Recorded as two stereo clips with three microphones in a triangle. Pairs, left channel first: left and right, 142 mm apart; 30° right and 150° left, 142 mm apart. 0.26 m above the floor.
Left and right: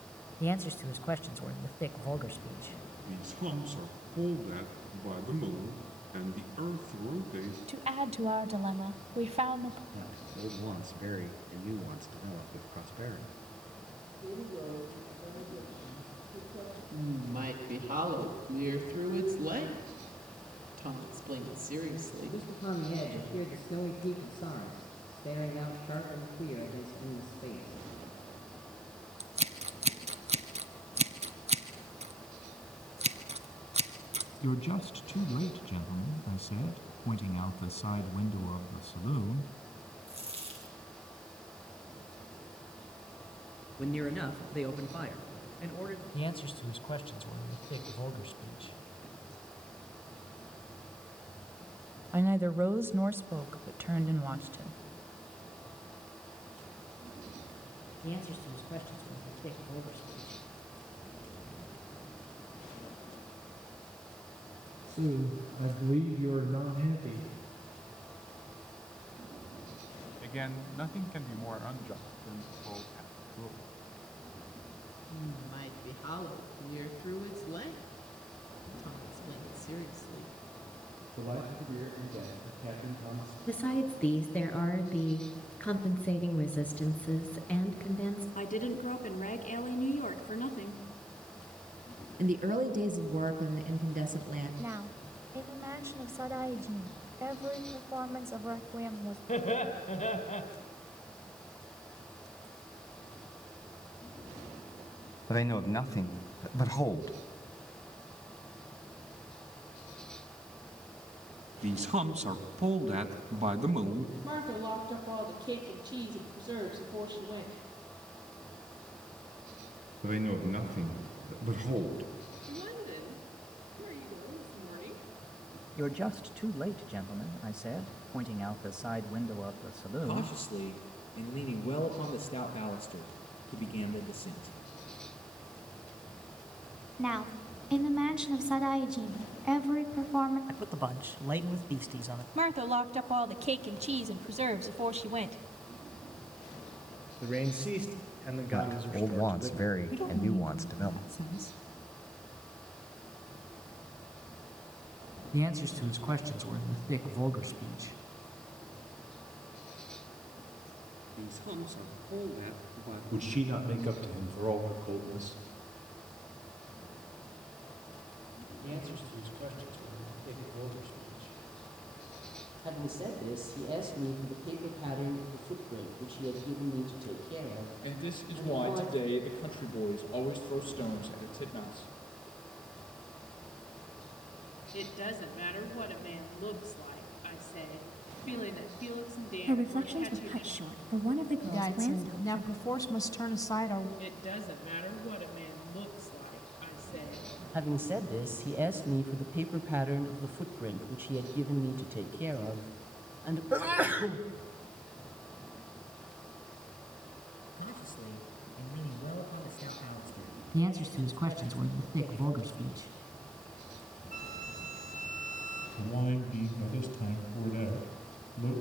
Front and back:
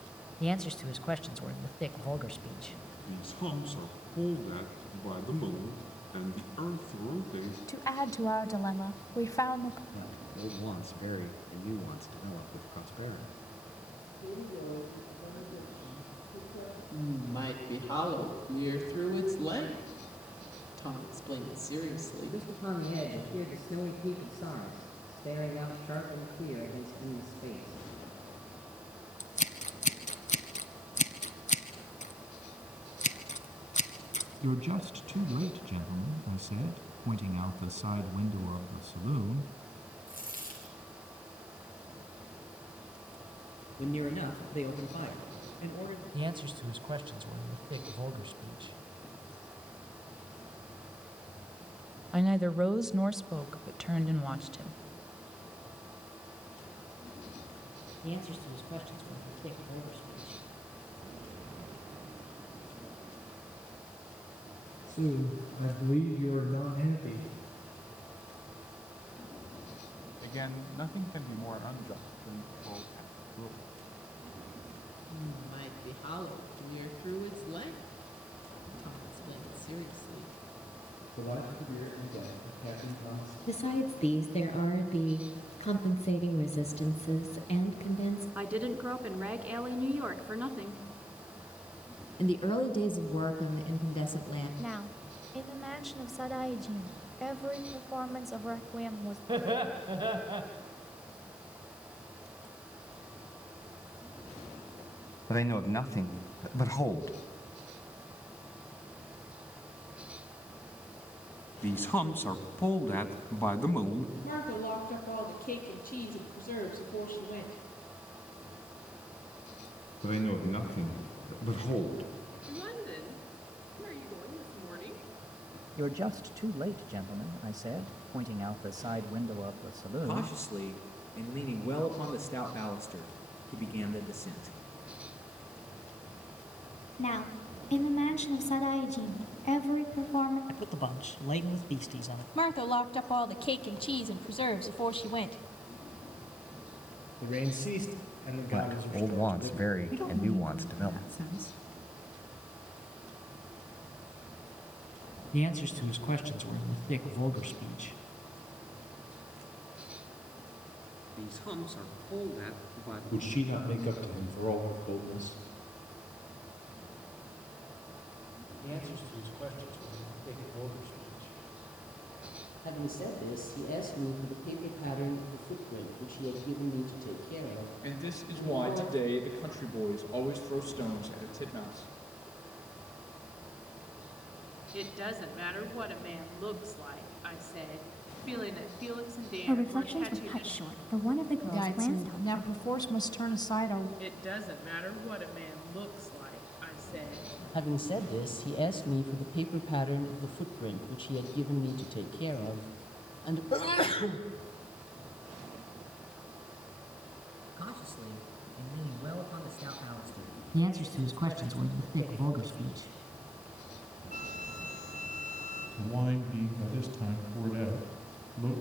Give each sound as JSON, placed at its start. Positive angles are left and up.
{"t": 0.4, "sound": "a man speaking", "azimuth_deg": 50, "distance_m": 1.0}
{"t": 3.1, "sound": "a man speaking", "azimuth_deg": -75, "distance_m": 4.0}
{"t": 7.7, "sound": "a woman speaking", "azimuth_deg": -90, "distance_m": 1.3}
{"t": 9.9, "sound": "a man speaking", "azimuth_deg": -70, "distance_m": 3.0}
{"t": 14.2, "sound": "a woman speaking", "azimuth_deg": -30, "distance_m": 8.0}
{"t": 16.9, "sound": "a woman speaking", "azimuth_deg": -95, "distance_m": 6.0}
{"t": 22.3, "sound": "a man speaking", "azimuth_deg": 35, "distance_m": 4.0}
{"t": 29.2, "sound": "scissors", "azimuth_deg": -55, "distance_m": 1.4}
{"t": 34.4, "sound": "a man speaking", "azimuth_deg": 120, "distance_m": 1.6}
{"t": 40.1, "sound": "a dropped coin", "azimuth_deg": -45, "distance_m": 3.5}
{"t": 43.8, "sound": "a man speaking", "azimuth_deg": 5, "distance_m": 3.5}
{"t": 46.1, "sound": "a man speaking", "azimuth_deg": 115, "distance_m": 1.6}
{"t": 52.1, "sound": "a woman speaking", "azimuth_deg": -130, "distance_m": 1.0}
{"t": 58.0, "sound": "a man speaking", "azimuth_deg": 15, "distance_m": 8.0}
{"t": 64.9, "sound": "a man speaking", "azimuth_deg": -55, "distance_m": 4.0}
{"t": 70.2, "sound": "a man speaking", "azimuth_deg": 10, "distance_m": 1.5}
{"t": 75.1, "sound": "a woman speaking", "azimuth_deg": 25, "distance_m": 3.5}
{"t": 81.2, "sound": "a man speaking", "azimuth_deg": -55, "distance_m": 7.5}
{"t": 83.5, "sound": "a woman speaking", "azimuth_deg": 10, "distance_m": 4.0}
{"t": 88.3, "sound": "a woman speaking", "azimuth_deg": 70, "distance_m": 2.5}
{"t": 92.2, "sound": "a woman speaking", "azimuth_deg": -80, "distance_m": 3.5}
{"t": 94.6, "sound": "a woman speaking", "azimuth_deg": -120, "distance_m": 1.1}
{"t": 99.3, "sound": "laughter", "azimuth_deg": 95, "distance_m": 1.8}
{"t": 105.3, "sound": "a man speaking", "azimuth_deg": 30, "distance_m": 1.7}
{"t": 111.6, "sound": "a man speaking", "azimuth_deg": -100, "distance_m": 2.5}
{"t": 114.2, "sound": "a woman speaking", "azimuth_deg": -30, "distance_m": 7.5}
{"t": 120.0, "sound": "a man speaking", "azimuth_deg": -70, "distance_m": 4.0}
{"t": 122.5, "sound": "a woman speaking", "azimuth_deg": -110, "distance_m": 4.5}
{"t": 125.8, "sound": "a man speaking", "azimuth_deg": -170, "distance_m": 1.0}
{"t": 130.0, "sound": "a man speaking", "azimuth_deg": 40, "distance_m": 4.0}
{"t": 137.0, "sound": "a woman speaking", "azimuth_deg": -5, "distance_m": 3.0}
{"t": 140.5, "sound": "a man speaking", "azimuth_deg": -15, "distance_m": 1.6}
{"t": 142.3, "sound": "a woman speaking", "azimuth_deg": -70, "distance_m": 1.5}
{"t": 147.2, "sound": "a man speaking", "azimuth_deg": -10, "distance_m": 5.0}
{"t": 148.5, "sound": "a man speaking", "azimuth_deg": 35, "distance_m": 1.2}
{"t": 149.9, "sound": "a woman speaking", "azimuth_deg": 45, "distance_m": 2.5}
{"t": 155.3, "sound": "a man speaking", "azimuth_deg": -25, "distance_m": 2.5}
{"t": 161.2, "sound": "a man speaking", "azimuth_deg": -115, "distance_m": 3.5}
{"t": 163.1, "sound": "a man speaking", "azimuth_deg": -60, "distance_m": 6.5}
{"t": 168.6, "sound": "a man speaking", "azimuth_deg": -105, "distance_m": 10.0}
{"t": 172.6, "sound": "a woman speaking", "azimuth_deg": -35, "distance_m": 8.5}
{"t": 177.8, "sound": "a man speaking", "azimuth_deg": 35, "distance_m": 5.0}
{"t": 184.7, "sound": "a woman speaking", "azimuth_deg": 65, "distance_m": 3.0}
{"t": 189.5, "sound": "a woman speaking", "azimuth_deg": -110, "distance_m": 2.5}
{"t": 191.5, "sound": "a woman speaking", "azimuth_deg": 25, "distance_m": 2.0}
{"t": 194.0, "sound": "a woman speaking", "azimuth_deg": 55, "distance_m": 3.5}
{"t": 197.5, "sound": "a woman speaking", "azimuth_deg": -25, "distance_m": 1.6}
{"t": 203.5, "sound": "a sneeze", "azimuth_deg": -20, "distance_m": 1.7}
{"t": 207.6, "sound": "a man speaking", "azimuth_deg": 80, "distance_m": 3.0}
{"t": 210.5, "sound": "a man speaking", "azimuth_deg": -150, "distance_m": 2.5}
{"t": 214.1, "sound": "a flute", "azimuth_deg": -70, "distance_m": 5.0}
{"t": 215.8, "sound": "a man speaking", "azimuth_deg": 65, "distance_m": 6.5}